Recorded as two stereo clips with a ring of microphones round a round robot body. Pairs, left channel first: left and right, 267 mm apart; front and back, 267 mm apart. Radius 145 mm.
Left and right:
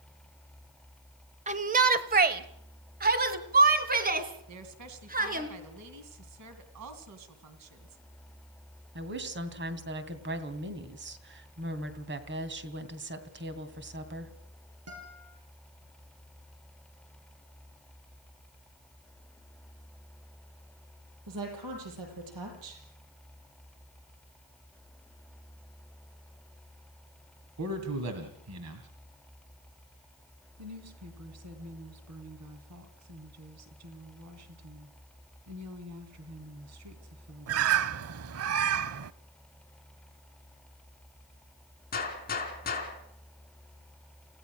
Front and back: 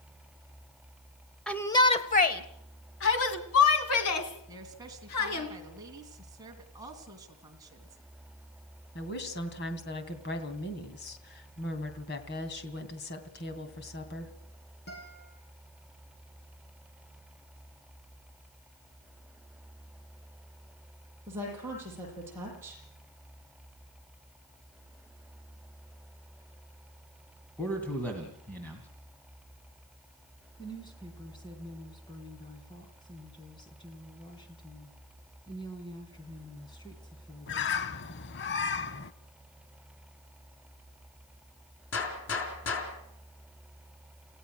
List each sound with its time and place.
1.5 s a shout: 85° right, 1.2 m; by 5.5 s 30° right, 4.5 m
4.5 s a woman speaking: 105° right, 3 m
8.9 s a woman speaking: 50° right, 2.5 m
14.9 s a guitar: 60° right, 5.5 m
21.3 s a woman speaking: 95° right, 8 m
27.6 s a man speaking: 85° right, 2.5 m
30.6 s a woman speaking: 75° right, 3.5 m
37.5 s a bird: 55° right, 0.6 m
41.9 s a gunshot: 35° left, 4.5 m